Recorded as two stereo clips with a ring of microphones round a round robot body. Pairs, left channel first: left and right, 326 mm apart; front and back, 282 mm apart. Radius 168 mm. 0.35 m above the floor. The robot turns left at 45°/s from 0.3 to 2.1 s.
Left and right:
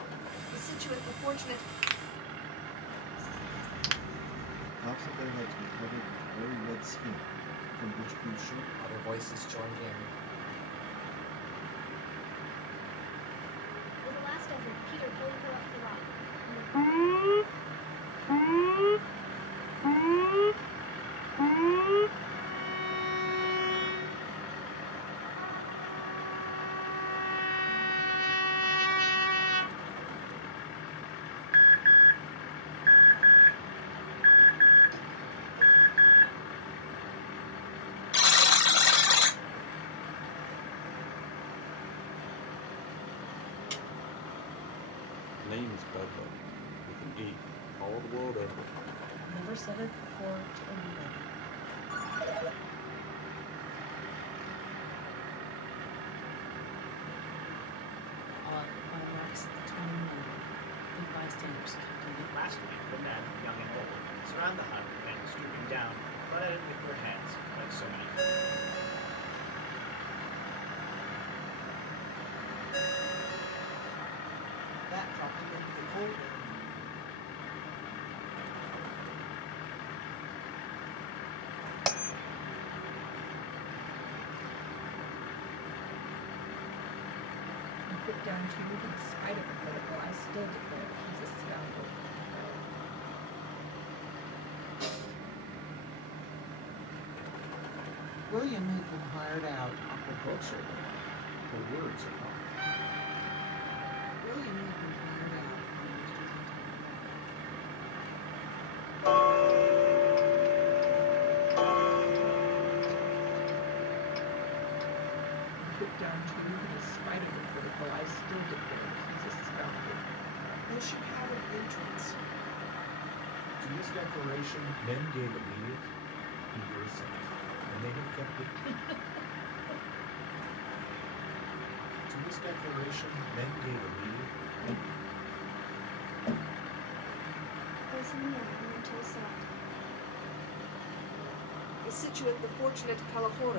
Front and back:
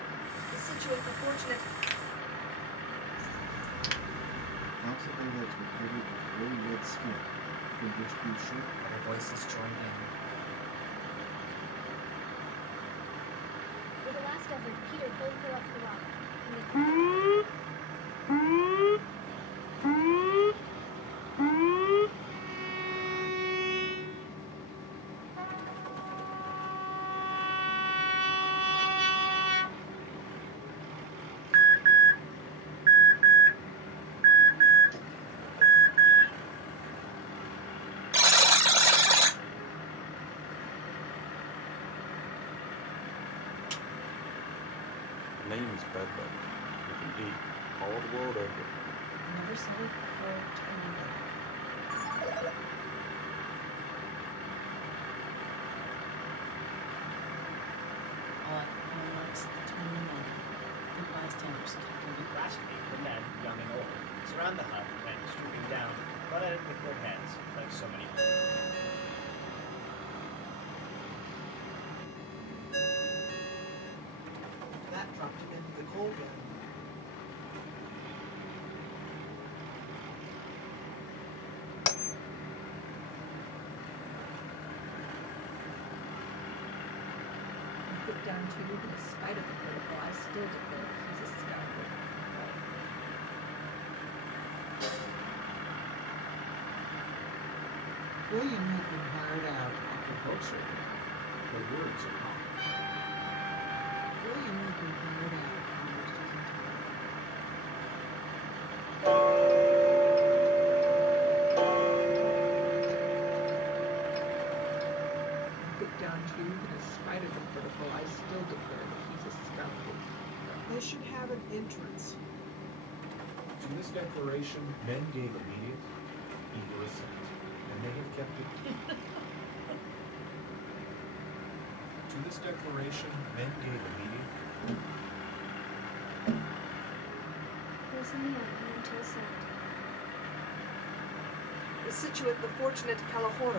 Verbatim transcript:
Situate the fortunate. Oxidizers were covered with very red skin, from which grew short. Other voices joined in. With a last effort, Peter pulled her up the rock. The name is bad luck. You can eat all the world over. Never said it before to anybody. On March twenty-ninth, the bystanders kept on it. Lastly, the men, young and old, surround the hut and, stooping down, butt at it with their heads, like so many. That dropped him into the cauldron. And put down too, in spite of the protocol, I still declare that he's a scoundrel. William had been hired out. The books are there. The words are not. William had been hired out almost his entire life. And put down too that in spite of the protocol, I still declare that he's a scoundrel. They should have an entrance. To this declaration, men gave immediate, eager assent, and they have kept it. To this declaration, men gave immediate. Closing the island until salt. Situate the fortunate Calahorra.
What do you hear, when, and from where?
0.5 s a woman speaking: 80° right, 4.5 m; by 1.7 s 135° right, 4.5 m
1.8 s a pop: 115° right, 0.7 m; by 4.0 s 125° right, 0.7 m
3.2 s keys jangling: 160° right, 2.5 m
4.8 s a man speaking: 150° right, 4 m
8.8 s a man speaking: 160° right, 1.2 m
14.0 s a woman speaking: 135° left, 1.4 m
16.7 s an alarm: 10° left, 0.9 m
22.3 s a violin: 145° right, 3.5 m
25.4 s a trumpet: 155° right, 2 m
31.5 s an alarm: 150° right, 1.6 m
38.1 s a buzzer: 105° left, 1.4 m
43.7 s a clap: 145° right, 3.5 m
45.4 s a man speaking: 85° left, 0.8 m
49.2 s a woman speaking: 165° right, 2.5 m
51.9 s a ringtone: 150° right, 3.5 m
58.4 s a woman speaking: 145° left, 1.6 m
62.3 s a man speaking: 135° right, 1.7 m
68.2 s a ringtone: 145° right, 1.7 m
74.9 s a man speaking: 150° right, 2.5 m
81.9 s a bell: straight ahead, 0.8 m
87.9 s a woman speaking: 135° right, 3 m
94.8 s a snare drum: 145° right, 4 m
98.3 s a woman speaking: 175° right, 2 m
100.1 s a man speaking: 160° right, 3 m
102.6 s a trumpet: 150° right, 1.9 m
104.2 s a woman speaking: 60° left, 1.1 m
109.0 s ticking: 115° left, 1.3 m
115.6 s a woman speaking: 135° right, 2.5 m
120.7 s a woman speaking: 70° left, 1.4 m
123.6 s a man speaking: 175° left, 2.5 m
128.6 s a giggle: 150° left, 0.9 m
132.1 s a man speaking: 165° right, 3 m
134.6 s tapping: 170° left, 1.8 m
137.9 s a woman speaking: 20° left, 1.1 m
141.8 s a woman speaking: 85° left, 1.0 m